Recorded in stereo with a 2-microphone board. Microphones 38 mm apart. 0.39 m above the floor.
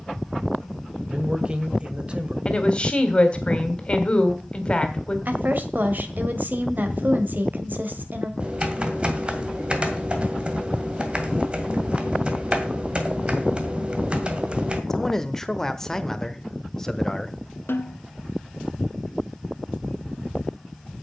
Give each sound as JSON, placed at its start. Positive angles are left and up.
{"t": 1.1, "sound": "a man speaking", "side_deg": -30, "distance_m": 1.7}
{"t": 2.5, "sound": "a woman speaking", "side_deg": 30, "distance_m": 2.0}
{"t": 5.2, "sound": "a woman speaking", "side_deg": -55, "distance_m": 1.5}
{"t": 8.4, "sound": "typing on a keyboard", "side_deg": -30, "distance_m": 1.9}
{"t": 14.9, "sound": "a man speaking", "side_deg": 15, "distance_m": 1.1}
{"t": 17.7, "sound": "a snare drum", "side_deg": 80, "distance_m": 1.3}